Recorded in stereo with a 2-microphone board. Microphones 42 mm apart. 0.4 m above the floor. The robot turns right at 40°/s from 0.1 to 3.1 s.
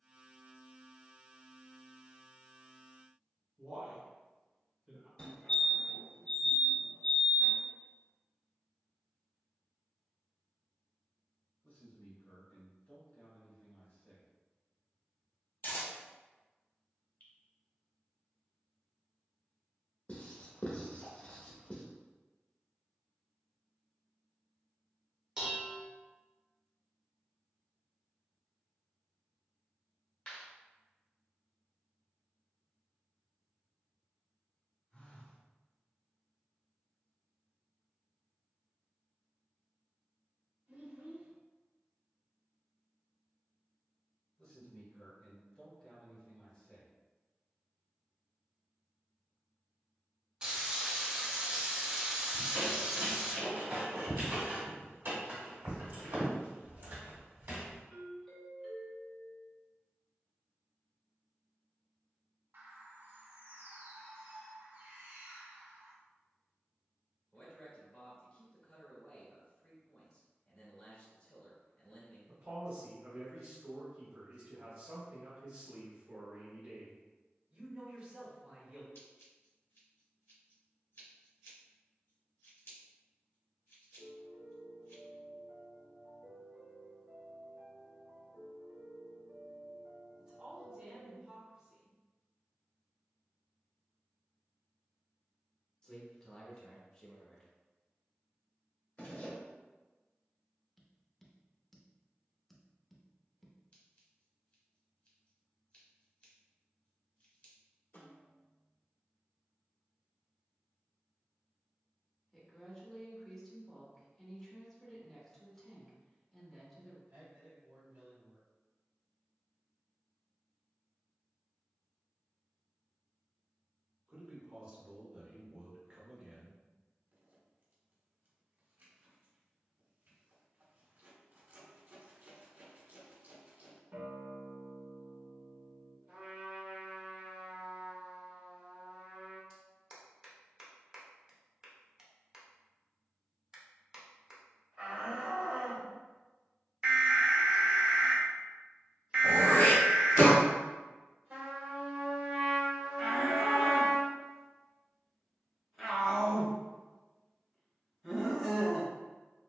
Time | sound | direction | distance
3.6 | a man speaking | 10° right (ahead or behind) | 1.4 m
5.2 | a fire alarm | 30° left (ahead or behind) | 1.9 m
11.6 | a man speaking | 55° left (ahead or behind) | 1.8 m
15.6 | a camera shutter | 50° left (ahead or behind) | 1.7 m
17.2 | dripping | 40° left (ahead or behind) | 0.7 m
20.1 | writing | 35° left (ahead or behind) | 0.7 m
25.4 | dishes clattering | 15° right (ahead or behind) | 0.7 m
30.3 | a clap | 30° left (ahead or behind) | 1.3 m
34.9 | a phone buzzing | 35° left (ahead or behind) | 0.9 m
40.7 | a child speaking | 50° right (ahead or behind) | 0.9 m
44.4 | a man speaking | 30° left (ahead or behind) | 1.6 m
50.4 | frying | 20° right (ahead or behind) | 1.0 m
52.3 | a squeak | 60° right (ahead or behind) | 1.5 m
57.9 | a doorbell | 10° left (ahead or behind) | 1.5 m
62.5 | a bird | 70° right (ahead or behind) | 0.8 m
67.3 | a man speaking | 30° left (ahead or behind) | 1.3 m
72.3 | a man speaking | 35° right (ahead or behind) | 0.9 m
77.5 | a man speaking | 35° right (ahead or behind) | 1.4 m
79.0 | scissors | 75° left (ahead or behind) | 1.9 m
84.0 | a piano | 50° right (ahead or behind) | 0.9 m
90.2 | a woman speaking | 20° right (ahead or behind) | 1.0 m
95.8 | a man speaking | 20° left (ahead or behind) | 0.8 m
99.0 | a zipper | 45° left (ahead or behind) | 1.9 m
100.8 | tapping | 5° left (ahead or behind) | 0.6 m
103.7 | scissors | 35° left (ahead or behind) | 1.1 m
107.9 | a snare drum | 70° left (ahead or behind) | 1.7 m
112.3 | a woman speaking | 5° left (ahead or behind) | 1.0 m
117.1 | a man speaking | 45° right (ahead or behind) | 1.8 m
124.1 | a man speaking | 25° right (ahead or behind) | 0.9 m
127.1 | a zipper | 55° right (ahead or behind) | 1.2 m
133.9 | a guitar | 45° right (ahead or behind) | 0.6 m
136.1 | a trumpet | 45° right (ahead or behind) | 1.6 m
139.5 | a clap | 15° right (ahead or behind) | 0.7 m
144.8 | a shout | 30° right (ahead or behind) | 1.6 m
146.8 | an alarm | 25° right (ahead or behind) | 0.6 m
149.2 | throat clearing | 60° left (ahead or behind) | 1.3 m
151.3 | a trumpet | 45° right (ahead or behind) | 1.5 m
153.0 | a shout | 5° left (ahead or behind) | 1.1 m